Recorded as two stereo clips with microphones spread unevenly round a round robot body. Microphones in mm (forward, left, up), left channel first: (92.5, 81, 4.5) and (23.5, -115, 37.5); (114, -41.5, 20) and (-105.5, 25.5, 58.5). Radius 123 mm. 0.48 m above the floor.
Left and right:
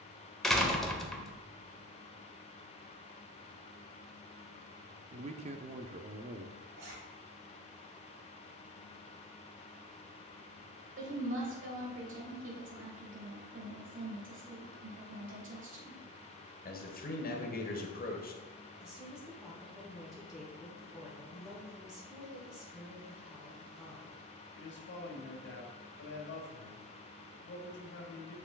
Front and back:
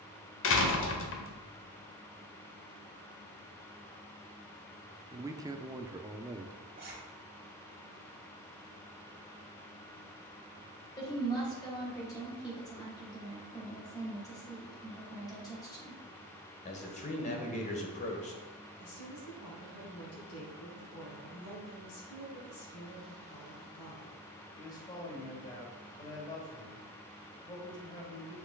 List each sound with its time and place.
0.4 s a door slam: 15° right, 1.3 m
5.1 s a man speaking: 120° right, 0.7 m
6.8 s a zipper: 145° right, 3.5 m
11.0 s a woman speaking: 85° right, 3 m
16.6 s a man speaking: 35° left, 1.7 m
18.8 s a woman speaking: 20° right, 3 m
24.6 s a man speaking: 50° left, 1.8 m